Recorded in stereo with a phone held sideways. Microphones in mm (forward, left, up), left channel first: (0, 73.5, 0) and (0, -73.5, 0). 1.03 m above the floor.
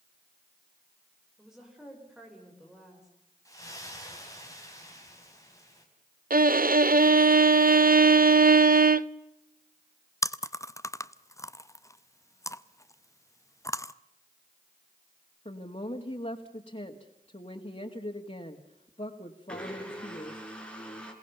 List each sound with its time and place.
1.4 s a woman speaking: 5° right (ahead or behind), 4.5 m
3.5 s a splash: 20° left (ahead or behind), 4 m
6.3 s a violin: 75° right (ahead or behind), 0.6 m
10.2 s chewing: 20° left (ahead or behind), 0.6 m
15.4 s a woman speaking: 45° left (ahead or behind), 1.7 m
19.5 s a blender: 5° left (ahead or behind), 3.5 m